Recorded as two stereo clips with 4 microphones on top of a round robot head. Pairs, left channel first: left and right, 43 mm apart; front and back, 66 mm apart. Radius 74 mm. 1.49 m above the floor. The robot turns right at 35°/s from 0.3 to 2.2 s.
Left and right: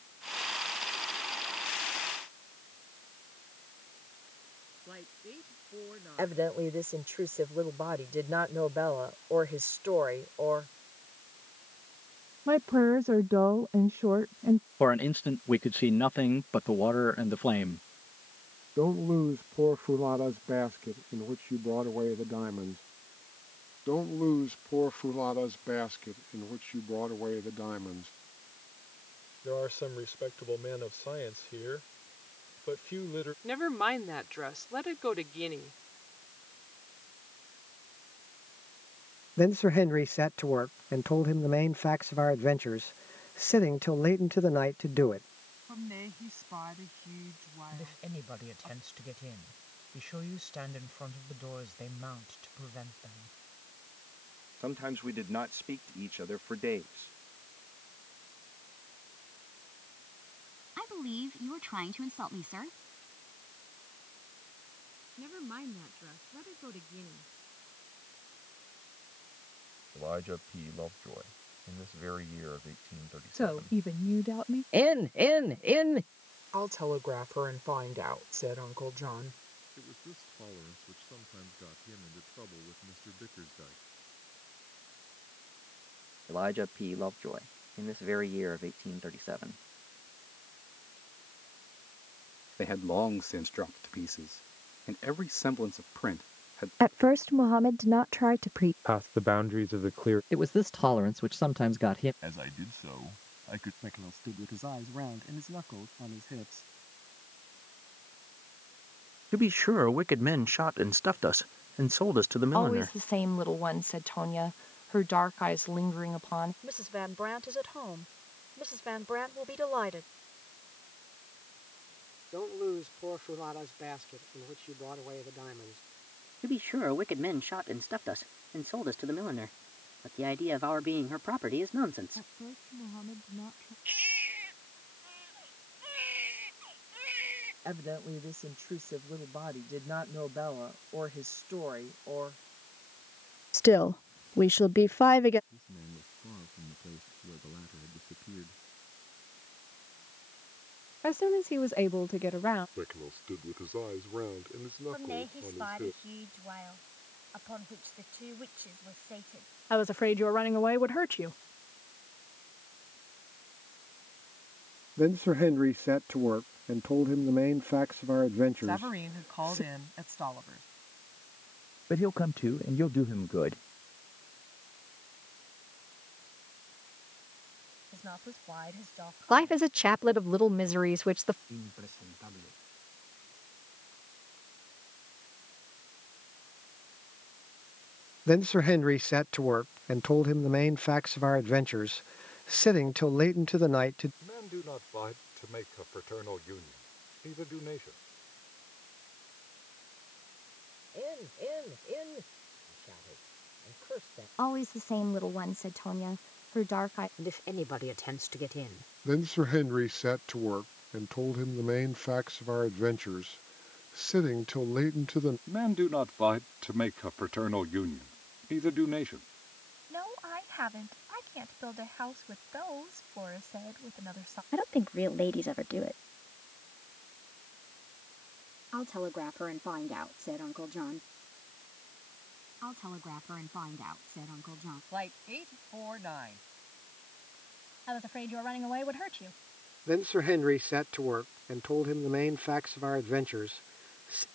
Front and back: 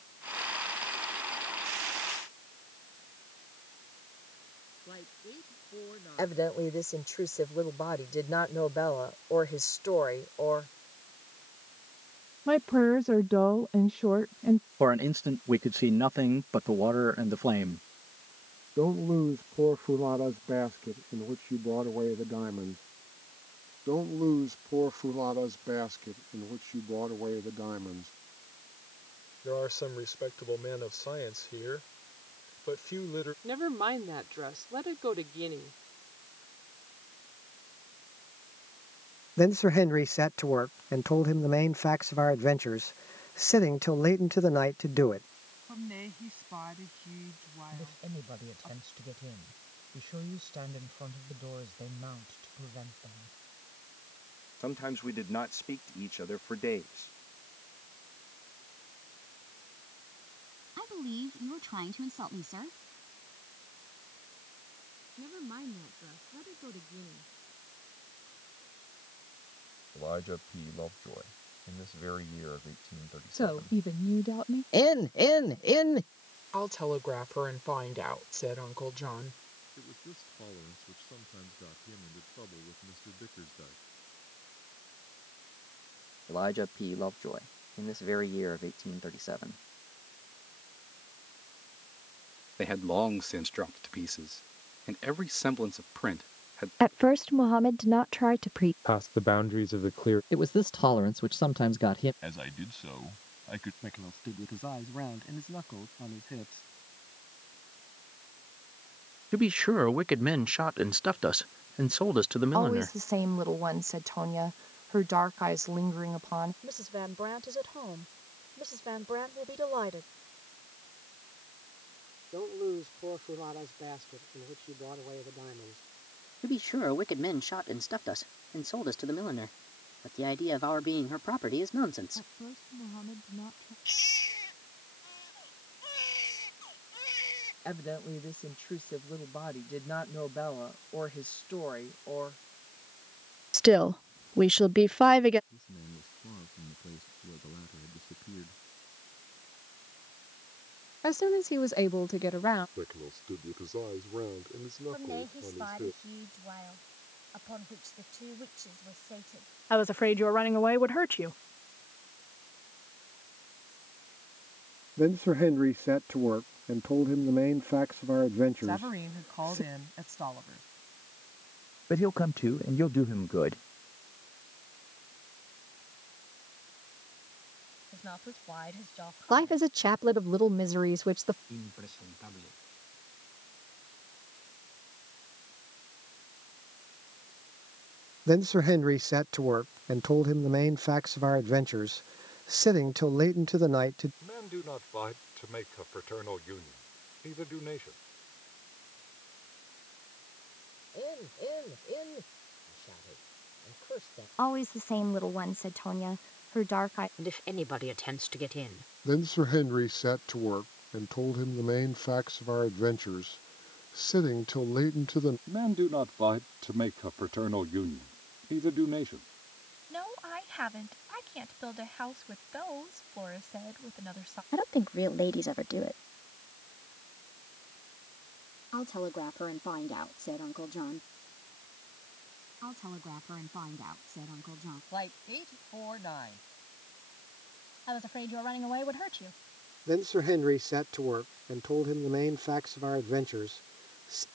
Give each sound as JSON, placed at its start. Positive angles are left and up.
{"t": 4.9, "sound": "a woman speaking", "azimuth_deg": -20}
{"t": 6.2, "sound": "a woman speaking", "azimuth_deg": -50}
{"t": 12.5, "sound": "a woman speaking", "azimuth_deg": -95}
{"t": 14.8, "sound": "a man speaking", "azimuth_deg": 135}
{"t": 18.8, "sound": "a man speaking", "azimuth_deg": -120}
{"t": 23.9, "sound": "a man speaking", "azimuth_deg": 145}
{"t": 29.4, "sound": "a man speaking", "azimuth_deg": 40}
{"t": 33.4, "sound": "a woman speaking", "azimuth_deg": 175}
{"t": 39.4, "sound": "a man speaking", "azimuth_deg": 50}
{"t": 45.7, "sound": "a woman speaking", "azimuth_deg": -110}
{"t": 47.7, "sound": "a woman speaking", "azimuth_deg": -170}
{"t": 54.6, "sound": "a man speaking", "azimuth_deg": -50}
{"t": 60.8, "sound": "a woman speaking", "azimuth_deg": -150}
{"t": 65.2, "sound": "a woman speaking", "azimuth_deg": -140}
{"t": 70.0, "sound": "a man speaking", "azimuth_deg": -30}
{"t": 73.3, "sound": "a woman speaking", "azimuth_deg": 10}
{"t": 74.7, "sound": "a man speaking", "azimuth_deg": -30}
{"t": 76.5, "sound": "a woman speaking", "azimuth_deg": -85}
{"t": 79.8, "sound": "a man speaking", "azimuth_deg": -5}
{"t": 86.3, "sound": "a man speaking", "azimuth_deg": -35}
{"t": 92.6, "sound": "a man speaking", "azimuth_deg": 90}
{"t": 96.8, "sound": "a woman speaking", "azimuth_deg": -95}
{"t": 98.8, "sound": "a man speaking", "azimuth_deg": -30}
{"t": 100.3, "sound": "a man speaking", "azimuth_deg": 0}
{"t": 102.2, "sound": "a man speaking", "azimuth_deg": -85}
{"t": 103.8, "sound": "a man speaking", "azimuth_deg": -70}
{"t": 109.3, "sound": "a man speaking", "azimuth_deg": -105}
{"t": 112.5, "sound": "a woman speaking", "azimuth_deg": 135}
{"t": 116.6, "sound": "a woman speaking", "azimuth_deg": -150}
{"t": 122.3, "sound": "a man speaking", "azimuth_deg": -160}
{"t": 126.4, "sound": "a man speaking", "azimuth_deg": -40}
{"t": 132.2, "sound": "a woman speaking", "azimuth_deg": 20}
{"t": 133.8, "sound": "a baby crying", "azimuth_deg": -35}
{"t": 137.7, "sound": "a woman speaking", "azimuth_deg": -70}
{"t": 143.5, "sound": "a woman speaking", "azimuth_deg": 100}
{"t": 145.5, "sound": "a man speaking", "azimuth_deg": 15}
{"t": 151.0, "sound": "a woman speaking", "azimuth_deg": 35}
{"t": 152.8, "sound": "a man speaking", "azimuth_deg": -140}
{"t": 154.9, "sound": "a woman speaking", "azimuth_deg": -135}
{"t": 159.7, "sound": "a woman speaking", "azimuth_deg": 60}
{"t": 165.0, "sound": "a man speaking", "azimuth_deg": -115}
{"t": 168.6, "sound": "a woman speaking", "azimuth_deg": -125}
{"t": 171.9, "sound": "a man speaking", "azimuth_deg": 50}
{"t": 177.9, "sound": "a woman speaking", "azimuth_deg": -75}
{"t": 179.3, "sound": "a woman speaking", "azimuth_deg": -155}
{"t": 181.5, "sound": "a man speaking", "azimuth_deg": -90}
{"t": 188.3, "sound": "a man speaking", "azimuth_deg": 150}
{"t": 194.2, "sound": "a man speaking", "azimuth_deg": 65}
{"t": 200.9, "sound": "a man speaking", "azimuth_deg": -30}
{"t": 204.4, "sound": "a woman speaking", "azimuth_deg": 60}
{"t": 207.2, "sound": "a woman speaking", "azimuth_deg": 75}
{"t": 209.1, "sound": "a man speaking", "azimuth_deg": -10}
{"t": 215.5, "sound": "a man speaking", "azimuth_deg": -155}
{"t": 219.9, "sound": "a woman speaking", "azimuth_deg": -95}
{"t": 224.5, "sound": "a woman speaking", "azimuth_deg": 35}
{"t": 228.7, "sound": "a woman speaking", "azimuth_deg": -15}
{"t": 232.6, "sound": "a woman speaking", "azimuth_deg": -135}
{"t": 234.9, "sound": "a woman speaking", "azimuth_deg": -30}
{"t": 237.9, "sound": "a woman speaking", "azimuth_deg": 15}
{"t": 239.9, "sound": "a man speaking", "azimuth_deg": -145}